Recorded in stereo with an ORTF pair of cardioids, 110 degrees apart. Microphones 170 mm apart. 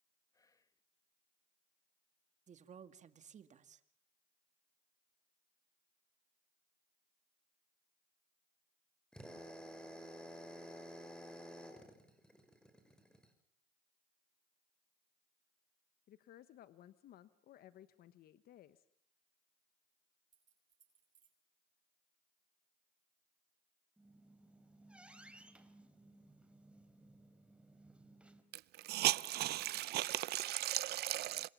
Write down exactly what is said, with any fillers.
These rogues have deceived us. It occurs about once a month or every twenty-eight days.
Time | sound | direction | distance
0.3 | whispering | 20° left | 1.9 m
2.5 | a woman speaking | 45° right | 2 m
9.1 | a drill | 5° left | 6 m
16.1 | a woman speaking | 65° left | 1.2 m
20.3 | keys jangling | 45° right | 7.5 m
24.0 | a squeak | 5° right | 3.5 m
28.5 | a hiss | 70° right | 0.6 m